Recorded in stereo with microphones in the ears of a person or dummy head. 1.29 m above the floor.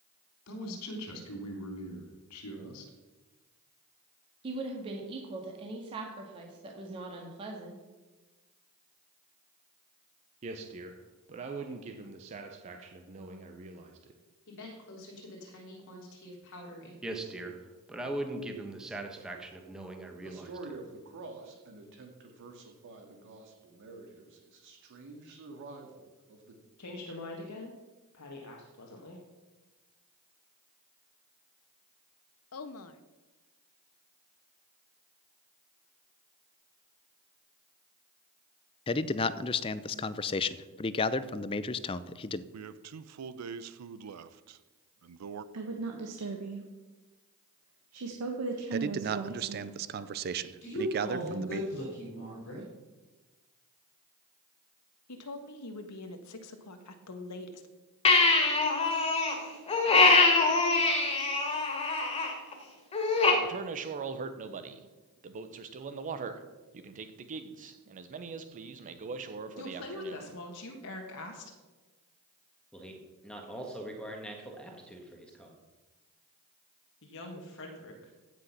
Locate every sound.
0.5 s a man speaking: 85° left, 3 m
4.4 s a woman speaking: 30° right (ahead or behind), 1.8 m
10.4 s a man speaking: 35° right (ahead or behind), 1.0 m
14.5 s a woman speaking: 60° left (ahead or behind), 3.5 m
17.0 s a man speaking: centre (ahead or behind), 1.6 m
20.2 s a man speaking: 65° right (ahead or behind), 2.5 m
26.8 s a woman speaking: 90° left, 1.7 m
32.5 s a woman speaking: 70° left (ahead or behind), 0.9 m
38.9 s a man speaking: 30° left (ahead or behind), 0.6 m
42.5 s a man speaking: 80° right, 0.8 m
45.5 s a woman speaking: 80° right, 1.5 m
48.7 s a man speaking: 50° right (ahead or behind), 0.8 m
50.6 s a woman speaking: 60° left (ahead or behind), 5 m
55.1 s a woman speaking: 80° left, 1.4 m
58.0 s a baby crying: 25° left (ahead or behind), 1.6 m
63.4 s a man speaking: 45° right (ahead or behind), 1.1 m
69.6 s a woman speaking: 80° left, 1.7 m
72.7 s a man speaking: 5° left (ahead or behind), 1.5 m
77.0 s a woman speaking: 60° left (ahead or behind), 2.5 m